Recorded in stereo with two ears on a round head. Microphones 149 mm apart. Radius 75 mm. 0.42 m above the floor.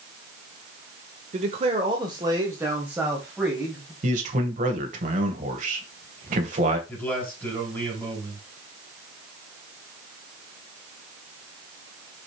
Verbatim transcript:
To declare all the slaves down south freed. He is twin brother to my own horse. Can fly. It lasted only a moment.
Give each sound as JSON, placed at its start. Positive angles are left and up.
{"t": 1.3, "sound": "a man speaking", "side_deg": -45, "distance_m": 1.2}
{"t": 4.0, "sound": "a man speaking", "side_deg": -45, "distance_m": 2.5}
{"t": 6.9, "sound": "a man speaking", "side_deg": 5, "distance_m": 5.0}